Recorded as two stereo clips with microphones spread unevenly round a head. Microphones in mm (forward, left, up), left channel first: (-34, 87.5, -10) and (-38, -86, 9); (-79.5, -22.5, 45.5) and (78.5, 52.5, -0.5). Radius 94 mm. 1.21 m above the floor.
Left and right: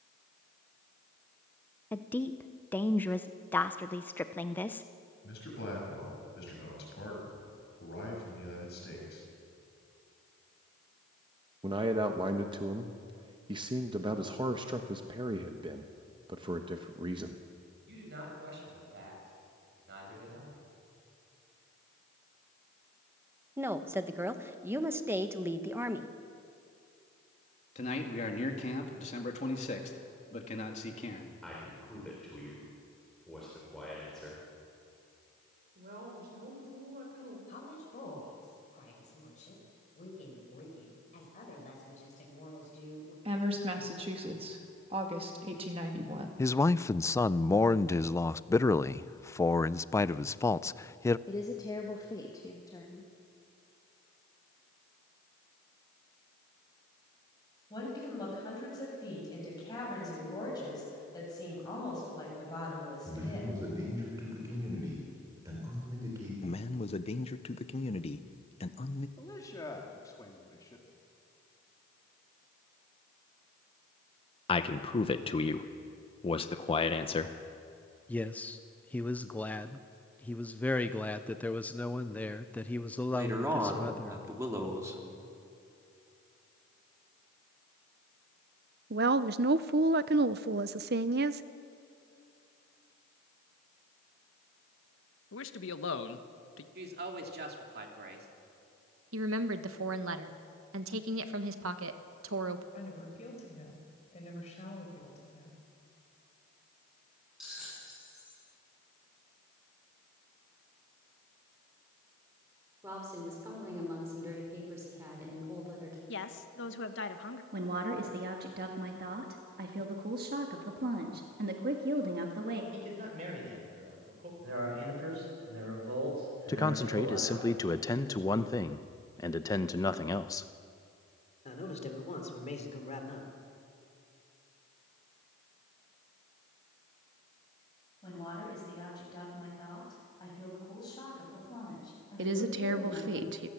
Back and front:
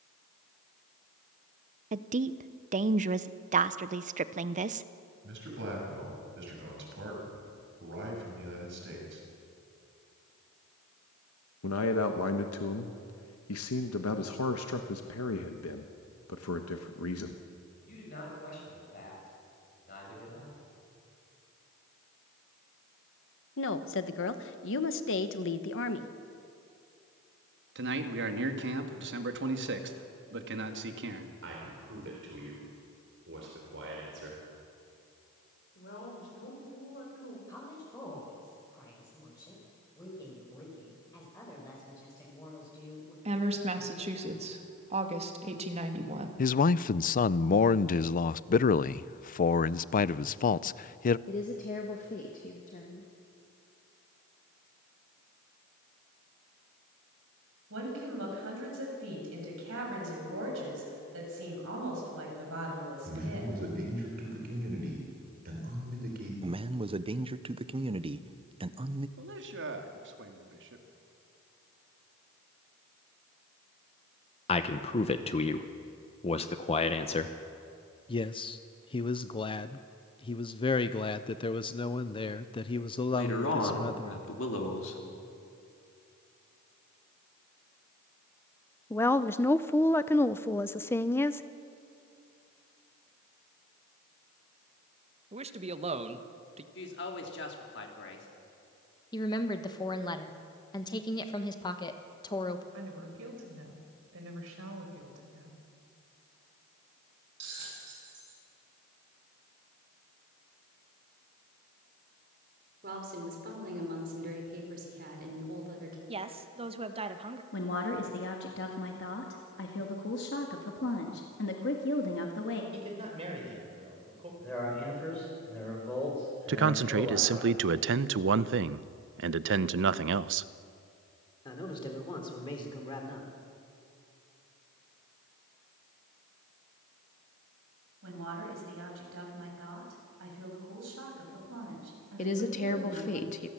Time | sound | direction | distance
1.9 | a woman speaking | 15° left | 0.8 m
5.2 | a man speaking | 45° left | 6.5 m
11.6 | a man speaking | 155° right | 1.1 m
17.9 | a man speaking | 110° right | 7.5 m
23.6 | a woman speaking | 170° right | 1.4 m
27.8 | a man speaking | 30° left | 2.0 m
31.4 | a man speaking | straight ahead | 3.5 m
35.8 | a woman speaking | 125° right | 5.5 m
37.5 | a woman speaking | 135° left | 4.5 m
43.2 | a woman speaking | 25° right | 2 m
46.4 | a man speaking | 155° left | 0.5 m
51.3 | a woman speaking | 155° left | 1.9 m
57.7 | a woman speaking | 15° left | 7.5 m
63.0 | a man speaking | 20° right | 3.5 m
66.4 | a man speaking | 50° left | 0.8 m
69.2 | a man speaking | 15° left | 2.5 m
74.5 | a man speaking | 145° left | 0.8 m
78.1 | a man speaking | 145° left | 0.6 m
83.1 | a man speaking | 165° right | 3.5 m
88.9 | a woman speaking | 70° right | 0.7 m
95.3 | a man speaking | 75° left | 1.2 m
96.8 | a woman speaking | 120° right | 3 m
99.1 | a woman speaking | 80° right | 1.3 m
102.7 | a woman speaking | 30° left | 4.5 m
107.4 | a bell | 5° right | 8.5 m
112.8 | a woman speaking | 15° right | 5 m
116.1 | a woman speaking | 75° left | 1.5 m
117.5 | a woman speaking | 125° right | 1.8 m
122.7 | a man speaking | 35° right | 4.5 m
124.4 | a man speaking | 70° right | 6.5 m
126.5 | a man speaking | 15° left | 0.6 m
131.4 | a man speaking | 140° left | 3.5 m
138.0 | a woman speaking | 15° left | 6.5 m
142.2 | a woman speaking | 105° right | 1.4 m